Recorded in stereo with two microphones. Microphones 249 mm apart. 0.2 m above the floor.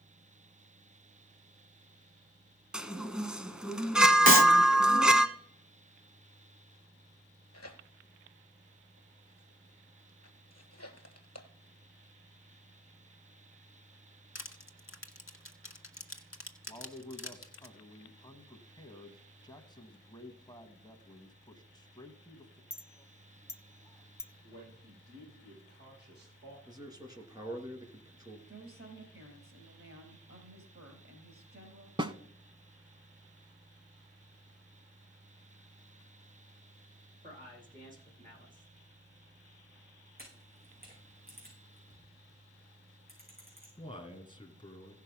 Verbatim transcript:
While they were thus utterly unprepared, Jackson's gray-clad Zeppelins pushed straight through the forest. When he did get conscious thought... Is there a special power there that could control... No sudden appearance in the land of his birth and his general... Her eyes danced with malice. Why, answered Burley.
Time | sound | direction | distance
2.7 | a chime | 5° right (ahead or behind) | 0.7 m
4.3 | a clap | 35° right (ahead or behind) | 1.0 m
7.5 | tearing paper | 75° left (ahead or behind) | 1.3 m
14.3 | crushing | 55° left (ahead or behind) | 1.1 m
16.7 | a man speaking | 15° left (ahead or behind) | 1.2 m
22.7 | a clink | 10° left (ahead or behind) | 0.6 m
24.4 | a man speaking | 40° right (ahead or behind) | 8 m
26.7 | a man speaking | 15° right (ahead or behind) | 2.5 m
28.5 | a woman speaking | 55° right (ahead or behind) | 4 m
32.0 | a snare drum | 20° right (ahead or behind) | 0.6 m
37.2 | a man speaking | 30° right (ahead or behind) | 8.5 m
40.2 | a camera shutter | 35° right (ahead or behind) | 7 m
43.8 | a man speaking | 20° left (ahead or behind) | 2.5 m